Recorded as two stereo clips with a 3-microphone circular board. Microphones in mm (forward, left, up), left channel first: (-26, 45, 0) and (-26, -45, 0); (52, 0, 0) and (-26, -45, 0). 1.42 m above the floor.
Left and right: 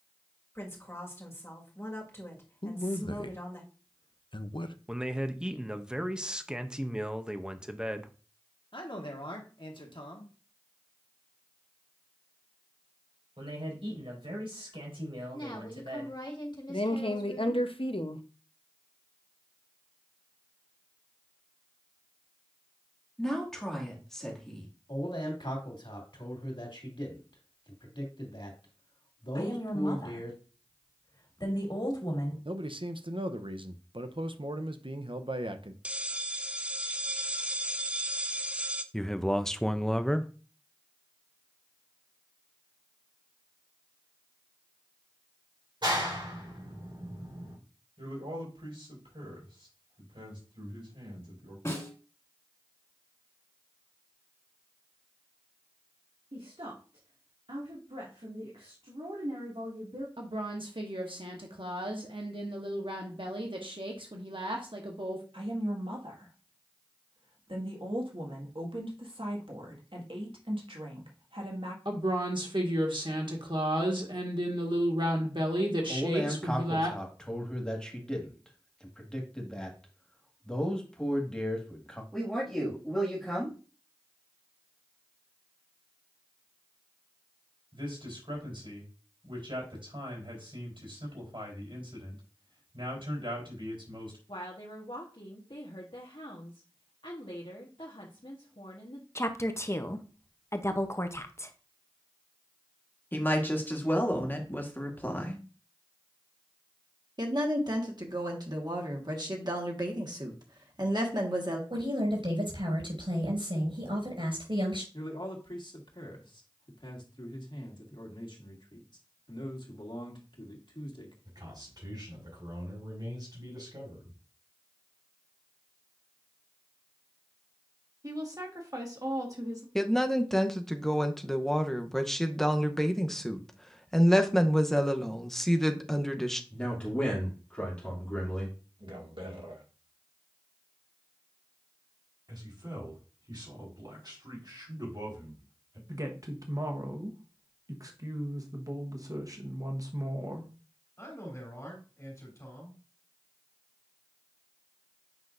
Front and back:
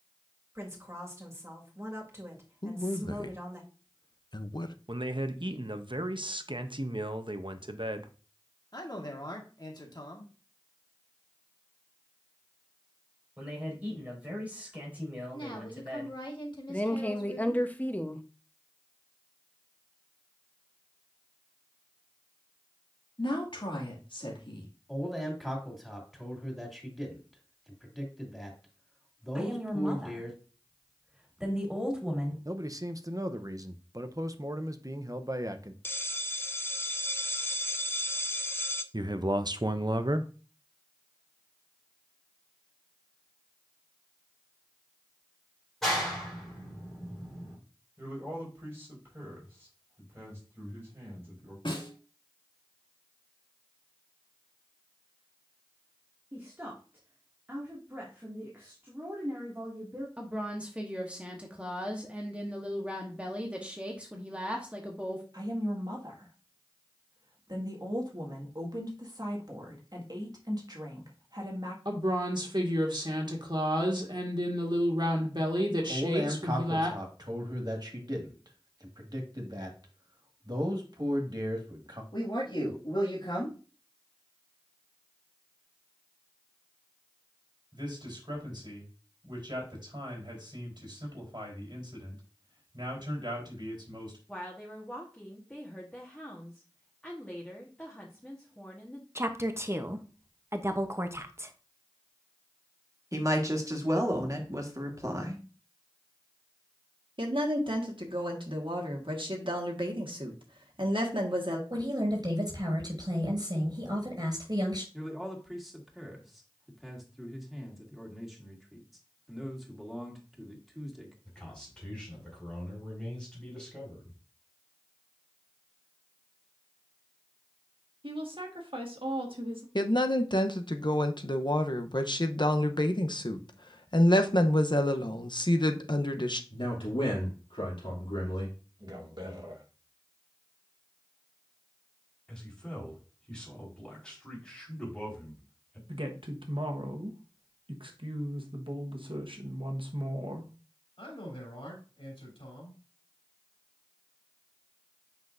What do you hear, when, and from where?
0.6 s a woman speaking: 150° left, 1.7 m
2.6 s a man speaking: 65° left, 0.6 m
4.9 s a man speaking: 170° right, 0.7 m
8.7 s a man speaking: 70° left, 1.4 m
13.4 s a man speaking: 75° right, 5 m
15.3 s a woman speaking: 55° left, 2 m
16.7 s a woman speaking: 100° left, 0.9 m
23.2 s a woman speaking: 5° left, 2.5 m
24.9 s a man speaking: 120° left, 2.5 m
29.4 s a woman speaking: 130° left, 2.5 m
32.5 s a man speaking: 100° right, 0.7 m
35.8 s a bell: 20° right, 0.5 m
38.9 s a man speaking: 175° left, 0.6 m
45.8 s a clap: 60° right, 4 m
48.0 s a man speaking: 85° right, 5.5 m
51.6 s a snare drum: 35° left, 3 m
56.3 s a woman speaking: 85° right, 2 m
60.2 s a woman speaking: 75° right, 1.1 m
65.3 s a woman speaking: 110° right, 1.8 m
71.8 s a woman speaking: 115° right, 1.9 m
75.9 s a man speaking: 170° left, 1.7 m
82.1 s a man speaking: 5° left, 1.9 m
87.7 s a man speaking: 115° right, 4 m
94.3 s a woman speaking: 110° left, 1.3 m
99.2 s a woman speaking: 150° left, 0.8 m
103.1 s a woman speaking: 160° left, 1.5 m
107.2 s a woman speaking: 130° right, 1.5 m
111.7 s a woman speaking: 110° right, 6 m
114.9 s a man speaking: 120° left, 1.9 m
121.2 s a man speaking: 55° right, 5.5 m
128.0 s a woman speaking: 140° right, 1.6 m
129.8 s a woman speaking: 5° left, 0.8 m
136.5 s a man speaking: 15° left, 2.5 m
138.8 s a man speaking: 115° right, 2 m
142.3 s a man speaking: 50° right, 4.5 m
145.9 s a woman speaking: 140° right, 1.2 m
151.0 s a man speaking: 30° left, 3 m